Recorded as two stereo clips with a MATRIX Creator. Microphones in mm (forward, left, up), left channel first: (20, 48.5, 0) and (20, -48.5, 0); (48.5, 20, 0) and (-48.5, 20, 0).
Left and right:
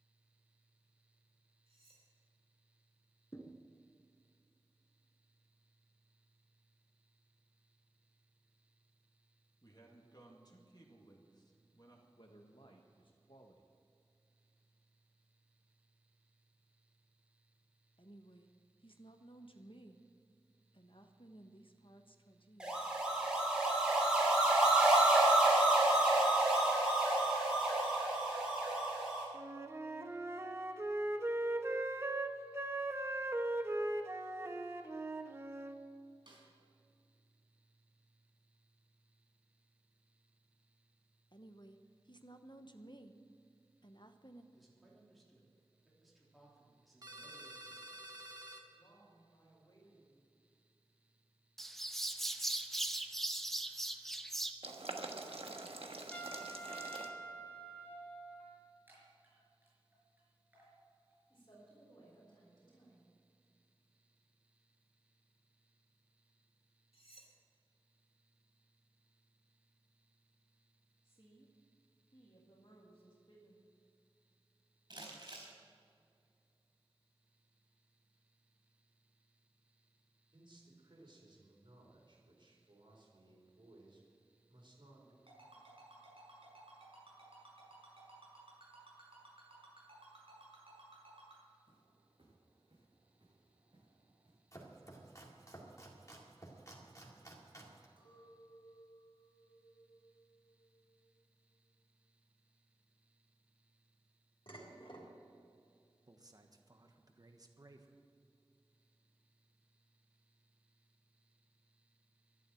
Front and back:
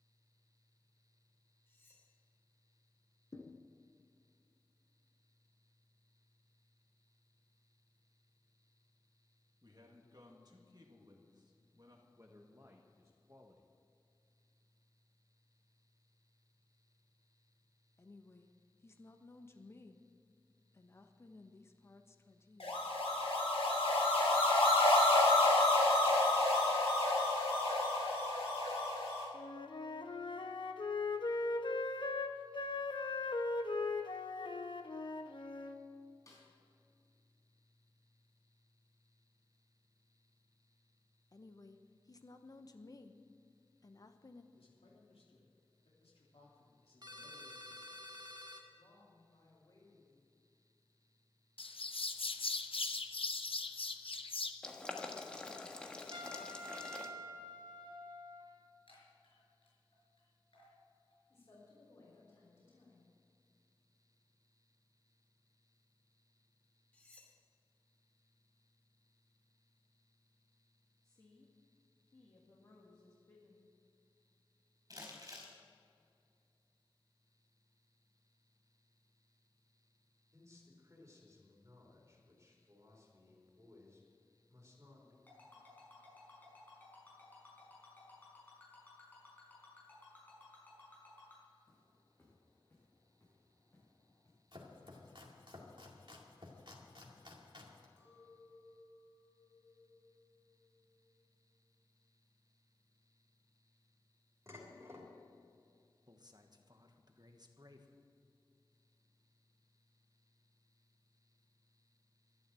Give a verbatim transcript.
We hadn't gone two cable lengths when up whether light is quality. Anyway, he's not known to me, and I've been in these parts twenty years. Anyway, he's not known to me, and I've been in... It is quite understood that Mister Boffin is in the middle long by waiting. He spoke to the boy from time to time. See, he of the rose is bidden. Hence the criticism of knowledge which philosophy employs must not... Both sides fought with the greatest bravery.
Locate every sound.
1.7 s cutlery clinking: 65° right, 3 m
3.3 s a thud: 35° left, 1.7 m
9.6 s a man speaking: 135° left, 1.9 m
12.2 s a man speaking: 120° left, 1.0 m
18.0 s a woman speaking: 60° left, 1.1 m
22.6 s a siren: 10° right, 3.5 m; by 29.2 s 5° right, 8 m
29.3 s a flute: 30° right, 0.9 m
36.3 s a snare drum: 55° right, 4 m
41.3 s a woman speaking: 50° left, 0.9 m
44.5 s a man speaking: straight ahead, 3 m
47.0 s a ringtone: 140° right, 1.6 m
48.7 s a woman speaking: 45° left, 4.5 m
51.6 s a bird: 5° left, 0.8 m
54.6 s boiling: 80° right, 1.3 m
56.1 s a trumpet: 155° left, 1.5 m
58.9 s a chime: 20° right, 5 m
61.3 s a woman speaking: 40° left, 4 m
66.9 s cutlery clinking: 70° left, 2.5 m
71.0 s a woman speaking: 50° left, 2 m
74.9 s crumpling: 130° right, 4 m
80.3 s a man speaking: 120° right, 4 m
85.3 s a ringtone: 70° right, 5.5 m
91.7 s footsteps: 65° right, 5 m
94.5 s chopping: 145° left, 2 m
98.0 s a clink: 115° right, 4.5 m
104.5 s dishes clattering: 120° left, 3 m
106.1 s a man speaking: 140° right, 1.3 m